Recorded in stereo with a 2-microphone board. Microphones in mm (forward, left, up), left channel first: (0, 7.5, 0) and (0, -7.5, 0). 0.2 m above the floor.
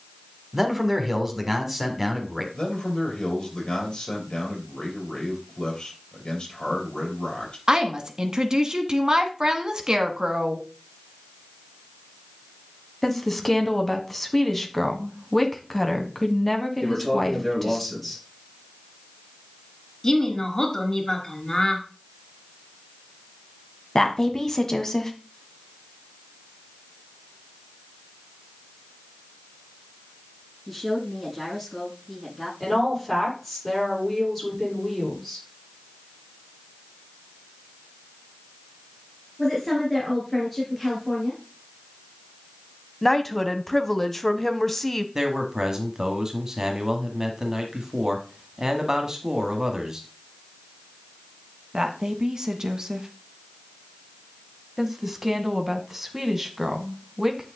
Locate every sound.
0.5 s a man speaking: 10° right (ahead or behind), 1.5 m
2.5 s a man speaking: 55° left (ahead or behind), 5 m
7.7 s a woman speaking: 45° right (ahead or behind), 1.5 m
13.0 s a woman speaking: 10° left (ahead or behind), 1.5 m
16.8 s a man speaking: centre (ahead or behind), 5.5 m
20.0 s a woman speaking: 45° left (ahead or behind), 2.5 m
23.9 s a woman speaking: 30° left (ahead or behind), 1.6 m
30.7 s a woman speaking: centre (ahead or behind), 7.5 m
32.6 s a woman speaking: centre (ahead or behind), 6.5 m
39.4 s a woman speaking: 5° right (ahead or behind), 3 m
43.0 s a woman speaking: 15° left (ahead or behind), 1.0 m
45.1 s a man speaking: 35° right (ahead or behind), 1.5 m
51.7 s a woman speaking: 40° right (ahead or behind), 1.4 m
54.8 s a woman speaking: 20° right (ahead or behind), 1.4 m